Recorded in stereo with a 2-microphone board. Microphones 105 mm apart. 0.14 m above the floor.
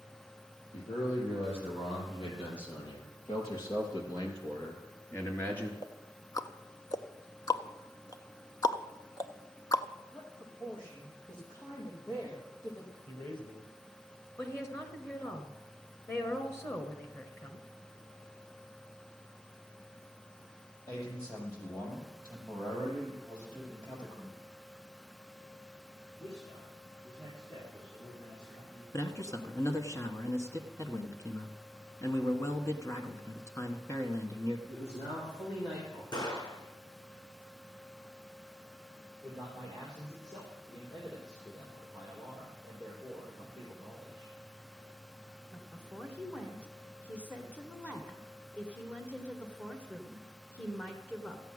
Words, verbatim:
He thoroughly realized the wrong he had done Sonia, felt herself to blame toward her, and imagined... What proportion is kind and rare, given he raised me. But he has not been here long. They are all so when they first come. eighteen seventy-one, temporarily deposited in Capricorn. This time, his next step was to organize a company. But after supper, another shower and a stiff headwind came up, and we were well bedraggled by the time of ferry landing near... It was now fully nightfall. Would not my absence itself be an evidence to them of my alarm, and therefore of my feeble knowledge? But before he went, he said to the lad, if he went into the fourth room, he might give up.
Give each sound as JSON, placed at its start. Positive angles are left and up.
{"t": 0.7, "sound": "a man speaking", "side_deg": 65, "distance_m": 6.5}
{"t": 5.8, "sound": "ticking", "side_deg": 40, "distance_m": 0.5}
{"t": 10.1, "sound": "a man speaking", "side_deg": 45, "distance_m": 7.0}
{"t": 13.1, "sound": "a man speaking", "side_deg": 50, "distance_m": 3.0}
{"t": 14.4, "sound": "a woman speaking", "side_deg": 25, "distance_m": 1.7}
{"t": 20.9, "sound": "a man speaking", "side_deg": 30, "distance_m": 6.0}
{"t": 26.2, "sound": "a man speaking", "side_deg": 80, "distance_m": 8.5}
{"t": 28.9, "sound": "a man speaking", "side_deg": 30, "distance_m": 1.4}
{"t": 34.7, "sound": "a man speaking", "side_deg": 70, "distance_m": 7.5}
{"t": 36.1, "sound": "a gunshot", "side_deg": 40, "distance_m": 2.5}
{"t": 39.2, "sound": "a man speaking", "side_deg": 35, "distance_m": 4.5}
{"t": 45.5, "sound": "a woman speaking", "side_deg": 15, "distance_m": 1.4}